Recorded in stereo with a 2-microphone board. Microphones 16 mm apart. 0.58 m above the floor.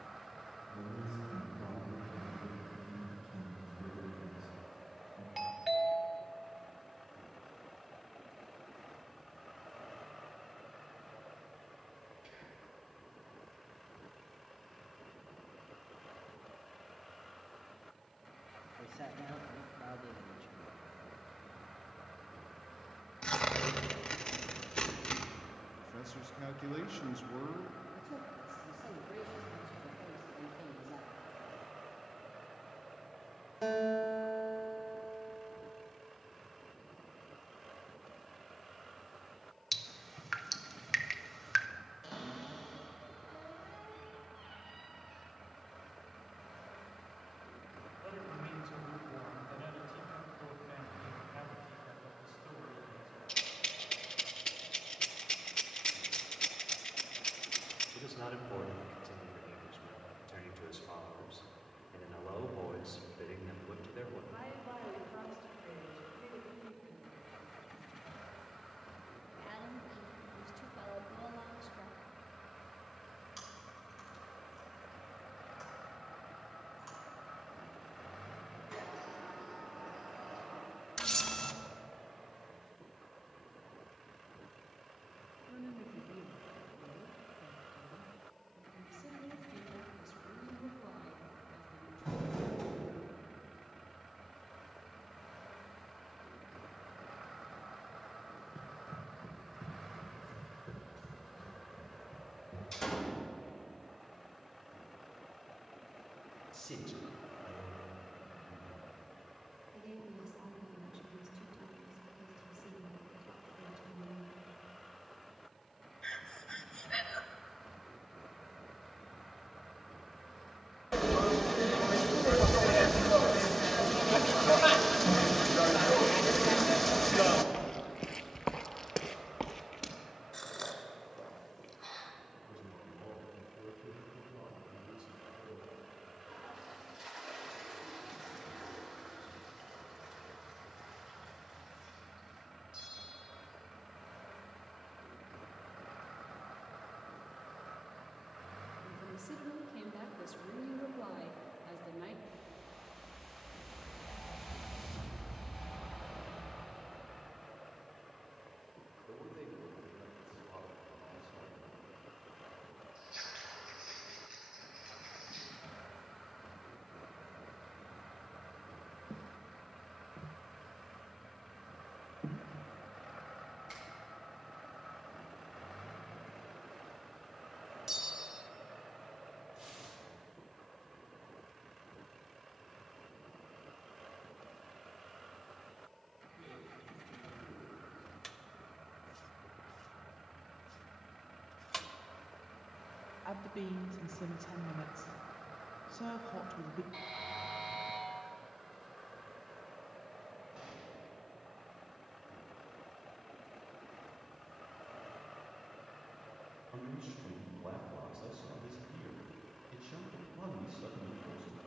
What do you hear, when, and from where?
0.7 s a man speaking: 30° right (ahead or behind), 4.5 m
5.4 s a doorbell: 10° right (ahead or behind), 1.2 m
12.2 s whispering: 50° right (ahead or behind), 4.5 m
18.8 s a man speaking: 45° right (ahead or behind), 0.8 m
23.2 s tearing paper: 70° left (ahead or behind), 0.8 m
25.6 s a man speaking: 15° right (ahead or behind), 0.6 m
27.9 s a man speaking: 15° right (ahead or behind), 1.3 m
33.6 s a guitar: 10° right (ahead or behind), 1.2 m
39.7 s dripping: 5° left (ahead or behind), 0.5 m
42.0 s a cupboard door: 10° right (ahead or behind), 2.5 m
48.0 s a man speaking: 55° right (ahead or behind), 2 m
53.3 s a rattle: 65° left (ahead or behind), 0.8 m
58.0 s a man speaking: 35° left (ahead or behind), 1.7 m
64.3 s a woman speaking: 45° right (ahead or behind), 2 m
69.3 s a woman speaking: 10° right (ahead or behind), 0.7 m
73.4 s chewing: 15° right (ahead or behind), 3.5 m
78.7 s a sliding door: 25° right (ahead or behind), 5.5 m
81.0 s a camera shutter: 40° left (ahead or behind), 0.8 m
85.5 s a woman speaking: 15° right (ahead or behind), 0.8 m
88.5 s a woman speaking: 20° right (ahead or behind), 2.5 m
92.0 s crumpling: 20° left (ahead or behind), 4 m
98.5 s running footsteps: 5° left (ahead or behind), 1.2 m; by 102.6 s 35° left (ahead or behind), 4 m
102.7 s a door slam: 25° left (ahead or behind), 1.7 m
106.5 s a man speaking: 15° left (ahead or behind), 2 m
109.7 s a woman speaking: 45° right (ahead or behind), 1.4 m
116.0 s breathing: 85° left, 1.0 m
120.9 s frying: 15° left (ahead or behind), 0.6 m
127.5 s footsteps: 35° left (ahead or behind), 0.8 m; by 129.9 s 15° left (ahead or behind), 1.0 m
130.3 s a gasp: 20° left (ahead or behind), 1.6 m
132.3 s a man speaking: 70° right (ahead or behind), 3 m
136.2 s a toilet flushing: 25° right (ahead or behind), 2.5 m
142.7 s a bell: 70° right (ahead or behind), 4 m
148.8 s a woman speaking: 20° right (ahead or behind), 1.1 m
152.2 s a whoosh: 5° right (ahead or behind), 6 m
159.1 s a man speaking: 50° right (ahead or behind), 2.5 m
162.9 s scissors: 65° right (ahead or behind), 6 m
169.1 s footsteps: 45° left (ahead or behind), 0.7 m; by 172.6 s 55° right (ahead or behind), 1.4 m
173.7 s a finger snap: 25° right (ahead or behind), 3.5 m
177.9 s a bell: 30° right (ahead or behind), 0.6 m
179.5 s tearing paper: 45° right (ahead or behind), 4.5 m
186.4 s a man speaking: 5° right (ahead or behind), 5 m
188.2 s a squeak: 15° left (ahead or behind), 0.6 m
193.2 s a woman speaking: 20° left (ahead or behind), 0.6 m
196.9 s a buzzer: 50° right (ahead or behind), 2 m
200.6 s a gunshot: 60° right (ahead or behind), 2.5 m
206.7 s a man speaking: 65° right (ahead or behind), 2.5 m